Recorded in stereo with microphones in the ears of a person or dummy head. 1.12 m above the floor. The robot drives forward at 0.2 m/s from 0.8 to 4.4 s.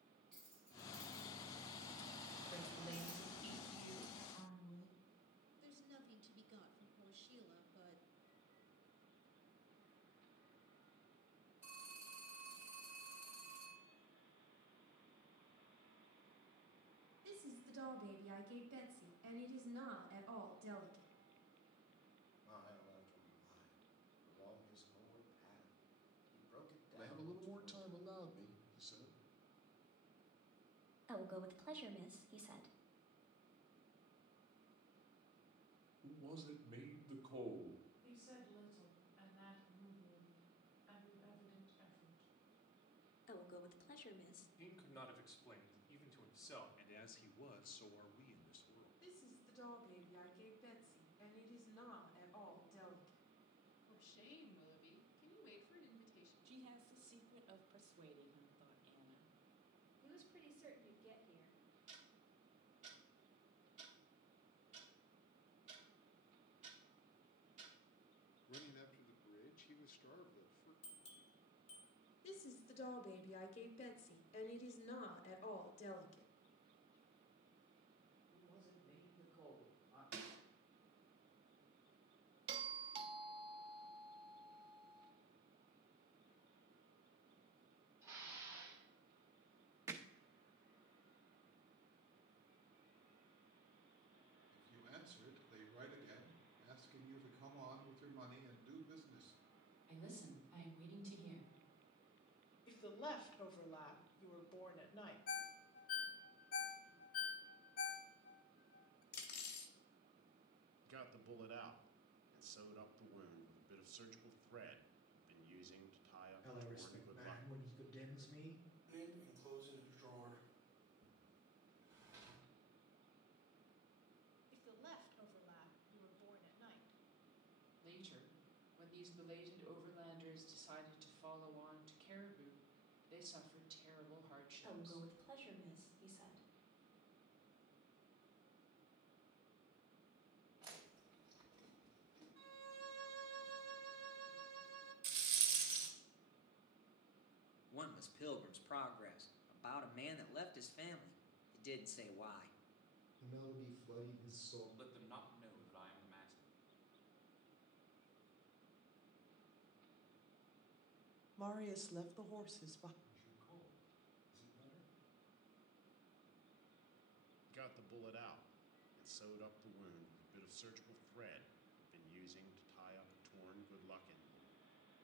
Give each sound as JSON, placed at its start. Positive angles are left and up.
{"t": 0.3, "sound": "keys jangling", "side_deg": 5, "distance_m": 3.0}
{"t": 2.5, "sound": "a woman speaking", "side_deg": 30, "distance_m": 2.0}
{"t": 4.2, "sound": "a woman speaking", "side_deg": 10, "distance_m": 2.0}
{"t": 5.6, "sound": "a woman speaking", "side_deg": -55, "distance_m": 0.9}
{"t": 11.6, "sound": "a phone ringing", "side_deg": -15, "distance_m": 2.0}
{"t": 17.2, "sound": "a woman speaking", "side_deg": -75, "distance_m": 1.6}
{"t": 22.4, "sound": "a man speaking", "side_deg": 25, "distance_m": 1.4}
{"t": 26.9, "sound": "a man speaking", "side_deg": 0, "distance_m": 0.9}
{"t": 31.1, "sound": "a woman speaking", "side_deg": -10, "distance_m": 1.0}
{"t": 36.0, "sound": "a man speaking", "side_deg": -25, "distance_m": 1.4}
{"t": 38.0, "sound": "a woman speaking", "side_deg": 10, "distance_m": 2.5}
{"t": 43.3, "sound": "a woman speaking", "side_deg": 45, "distance_m": 0.7}
{"t": 44.6, "sound": "a man speaking", "side_deg": 20, "distance_m": 1.0}
{"t": 46.8, "sound": "a man speaking", "side_deg": 45, "distance_m": 0.6}
{"t": 49.0, "sound": "a woman speaking", "side_deg": 25, "distance_m": 1.9}
{"t": 53.9, "sound": "a woman speaking", "side_deg": 65, "distance_m": 0.9}
{"t": 56.5, "sound": "a woman speaking", "side_deg": -35, "distance_m": 0.8}
{"t": 60.0, "sound": "a woman speaking", "side_deg": -5, "distance_m": 3.0}
{"t": 61.9, "sound": "ticking", "side_deg": -40, "distance_m": 1.3}
{"t": 68.5, "sound": "a man speaking", "side_deg": 45, "distance_m": 0.6}
{"t": 70.8, "sound": "a bell", "side_deg": 40, "distance_m": 1.2}
{"t": 72.2, "sound": "a woman speaking", "side_deg": 40, "distance_m": 0.7}
{"t": 78.3, "sound": "a man speaking", "side_deg": -5, "distance_m": 3.0}
{"t": 80.1, "sound": "a snare drum", "side_deg": -75, "distance_m": 2.0}
{"t": 82.5, "sound": "a doorbell", "side_deg": -30, "distance_m": 0.5}
{"t": 88.0, "sound": "dishes clattering", "side_deg": -15, "distance_m": 2.5}
{"t": 89.9, "sound": "hammering", "side_deg": -15, "distance_m": 0.5}
{"t": 94.5, "sound": "a man speaking", "side_deg": -40, "distance_m": 1.2}
{"t": 99.9, "sound": "a woman speaking", "side_deg": 5, "distance_m": 3.5}
{"t": 102.7, "sound": "a woman speaking", "side_deg": 25, "distance_m": 1.2}
{"t": 105.3, "sound": "a ringtone", "side_deg": 50, "distance_m": 0.7}
{"t": 109.1, "sound": "cutlery clinking", "side_deg": 55, "distance_m": 0.8}
{"t": 110.8, "sound": "a man speaking", "side_deg": -90, "distance_m": 1.0}
{"t": 116.4, "sound": "a man speaking", "side_deg": 20, "distance_m": 2.5}
{"t": 118.9, "sound": "a drawer", "side_deg": -15, "distance_m": 1.5}
{"t": 124.5, "sound": "a woman speaking", "side_deg": -80, "distance_m": 1.7}
{"t": 127.8, "sound": "a woman speaking", "side_deg": -30, "distance_m": 1.5}
{"t": 134.6, "sound": "a woman speaking", "side_deg": -15, "distance_m": 2.5}
{"t": 140.6, "sound": "chewing", "side_deg": -25, "distance_m": 1.6}
{"t": 142.4, "sound": "a violin", "side_deg": -60, "distance_m": 0.8}
{"t": 145.0, "sound": "a rattle", "side_deg": -50, "distance_m": 1.3}
{"t": 147.7, "sound": "a man speaking", "side_deg": 50, "distance_m": 0.6}
{"t": 153.2, "sound": "a man speaking", "side_deg": -55, "distance_m": 1.3}
{"t": 154.8, "sound": "a man speaking", "side_deg": 0, "distance_m": 1.4}
{"t": 161.4, "sound": "a woman speaking", "side_deg": 0, "distance_m": 0.6}
{"t": 163.0, "sound": "a man speaking", "side_deg": 15, "distance_m": 2.5}
{"t": 167.5, "sound": "a man speaking", "side_deg": -70, "distance_m": 0.8}